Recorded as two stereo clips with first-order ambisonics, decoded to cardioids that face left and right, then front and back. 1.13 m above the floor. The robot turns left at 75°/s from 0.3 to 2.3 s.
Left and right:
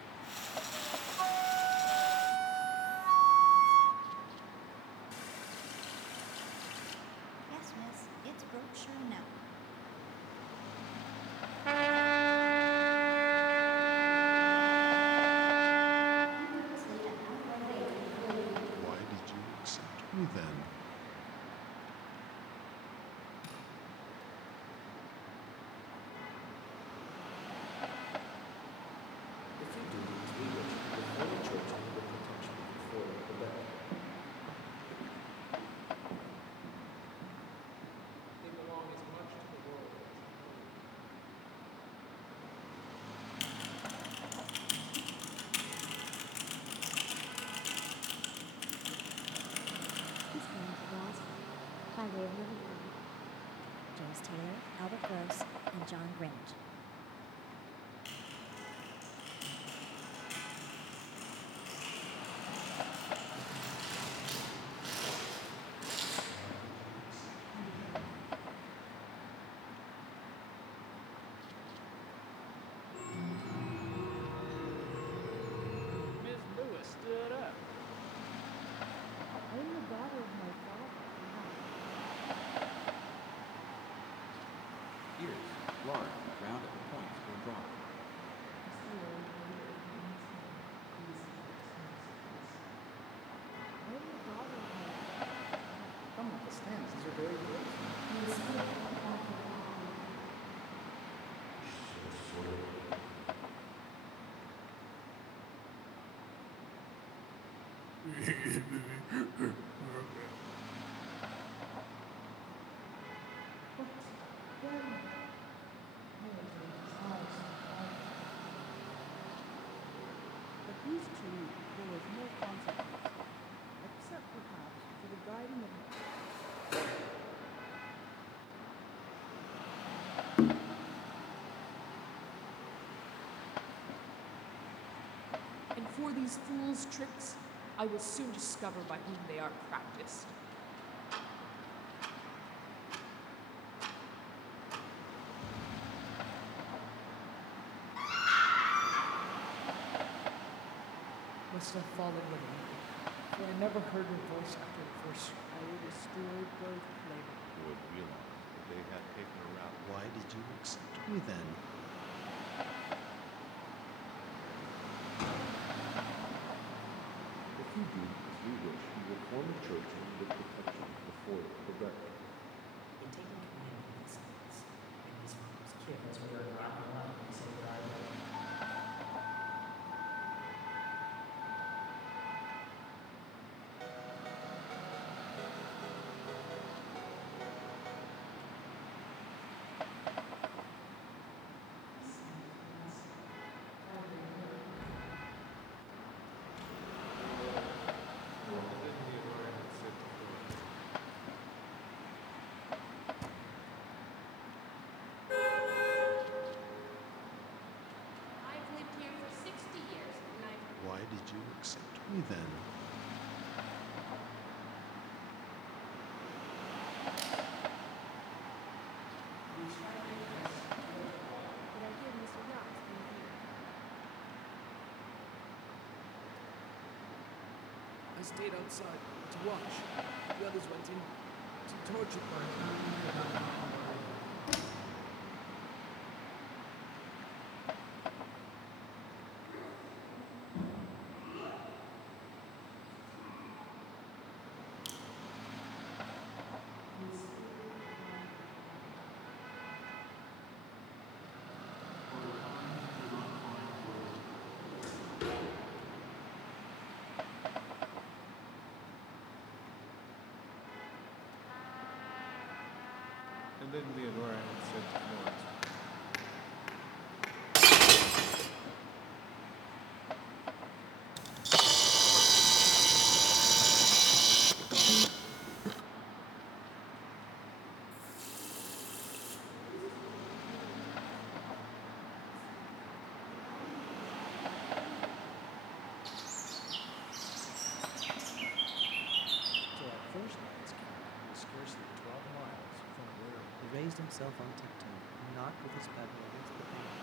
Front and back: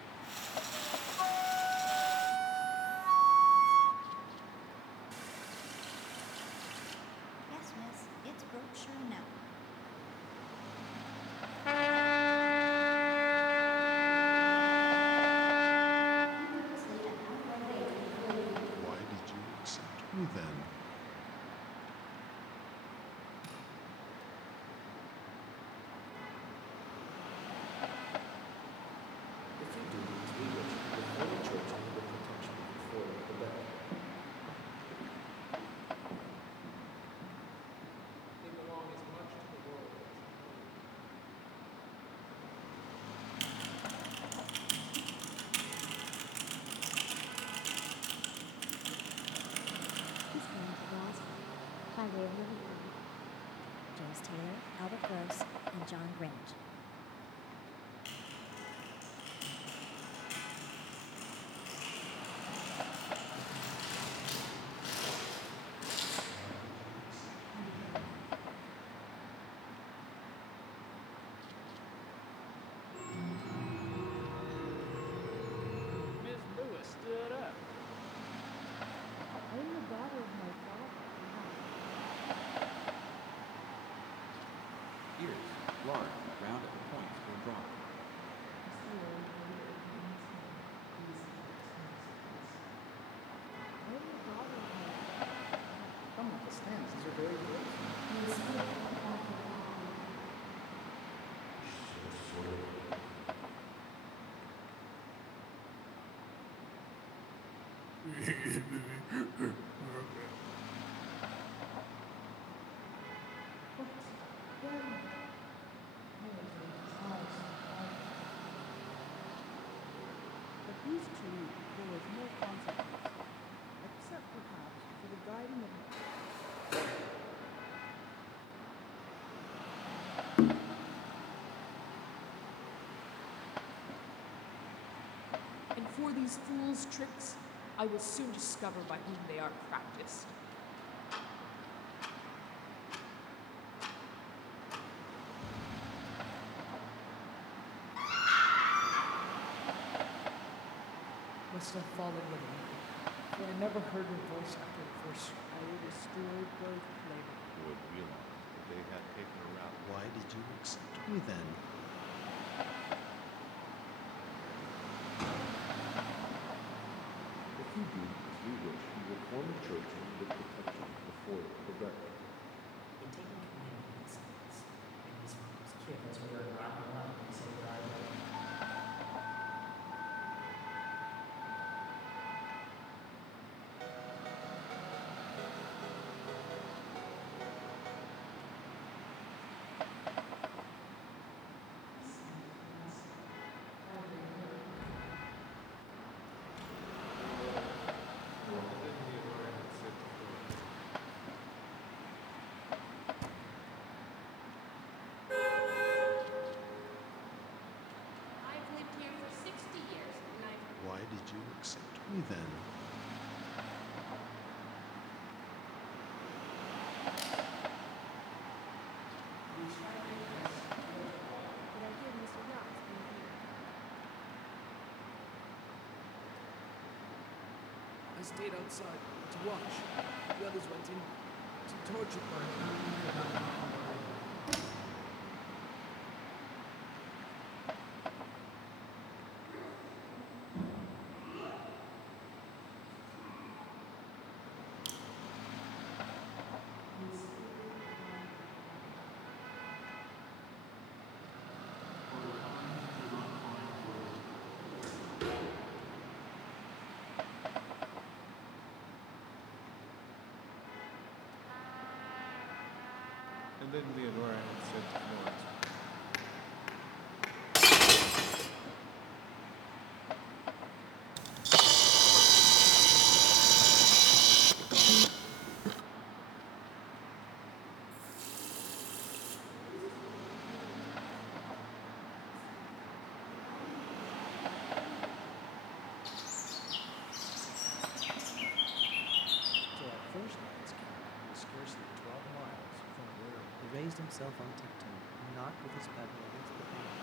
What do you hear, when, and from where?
1.2 s a flute: 40° right, 0.5 m; by 3.9 s 125° right, 0.5 m
5.1 s a running tap: 100° left, 2 m
7.5 s a woman speaking: 75° right, 1.7 m
11.7 s a trumpet: 45° right, 1.2 m
16.4 s a woman speaking: 65° right, 8 m
18.8 s a man speaking: 100° right, 0.7 m
23.4 s tapping: 110° left, 8 m
29.6 s a man speaking: 130° left, 3 m
33.9 s footsteps: 110° right, 6 m; by 38.1 s 80° right, 4.5 m
38.4 s a woman speaking: 90° right, 3.5 m
43.4 s typing on a keyboard: 135° left, 1.8 m
50.3 s a woman speaking: straight ahead, 0.7 m
54.0 s a woman speaking: 50° right, 0.6 m
58.0 s typing on a keyboard: 30° left, 7.5 m
63.4 s crumpling: 15° right, 8 m
66.3 s a man speaking: 100° left, 7 m
72.9 s a chime: 65° left, 5 m
76.2 s a woman speaking: 75° right, 0.8 m
79.5 s a woman speaking: 125° right, 0.7 m
85.2 s a man speaking: 160° left, 1.2 m
88.7 s a woman speaking: 170° right, 1.6 m
93.9 s a woman speaking: 5° right, 0.9 m
96.2 s a man speaking: 20° right, 1.7 m
98.1 s a woman speaking: 135° right, 6.5 m
101.6 s a man speaking: straight ahead, 8.5 m
108.0 s laughter: 115° right, 0.7 m
113.8 s a woman speaking: 65° right, 2 m
120.7 s a woman speaking: 20° right, 0.7 m
125.9 s a sliding door: 45° left, 5 m
130.4 s knocking: 35° left, 0.5 m
135.8 s a woman speaking: 30° right, 1.1 m
141.1 s ticking: 60° right, 1.7 m
145.4 s an explosion: 45° left, 2.5 m
148.0 s a scream: 35° left, 5.5 m
151.5 s a man speaking: 85° right, 1.4 m
155.5 s a woman speaking: 25° left, 0.6 m
157.5 s a man speaking: 130° right, 0.7 m
159.8 s a man speaking: 35° right, 0.8 m
165.2 s a gunshot: 80° left, 2.5 m
167.6 s a man speaking: 65° right, 1.2 m
173.0 s a man speaking: 90° right, 3.5 m
175.9 s a man speaking: 95° left, 5.5 m
178.3 s an alarm: 55° left, 6 m
183.8 s a ringtone: 145° right, 2.5 m
192.0 s a woman speaking: 45° left, 9.5 m
194.7 s a door slam: 25° left, 9.5 m
198.7 s a man speaking: 65° right, 3 m
200.5 s knocking: 160° right, 1.1 m
205.3 s a car horn: 95° left, 7.5 m
208.4 s a woman speaking: 160° right, 3.5 m
210.8 s a man speaking: 80° right, 0.7 m
217.2 s a camera shutter: 60° right, 3.5 m
219.5 s a man speaking: 55° left, 7 m
221.7 s a woman speaking: 125° right, 1.0 m
228.2 s a man speaking: 100° right, 0.9 m
232.3 s a man speaking: 75° right, 6.5 m
234.5 s a door slam: 105° left, 1.5 m
239.4 s a child speaking: 85° left, 10 m
244.8 s dripping: straight behind, 1.6 m
246.9 s a woman speaking: 70° left, 9.5 m
252.1 s a man speaking: 155° right, 6.5 m
254.6 s a drawer: 130° left, 6.5 m
261.5 s a trumpet: 140° left, 1.5 m
263.6 s a man speaking: 170° right, 1.2 m
265.6 s hammering: 30° left, 1.8 m
267.6 s breaking glass: 80° right, 0.9 m
271.2 s a camera shutter: 165° right, 0.5 m
277.9 s a running tap: straight behind, 2 m
279.5 s a woman speaking: 15° left, 7.5 m
286.1 s a bird: 20° right, 1.1 m
289.8 s a man speaking: 55° left, 1.0 m
293.6 s a man speaking: 110° right, 0.7 m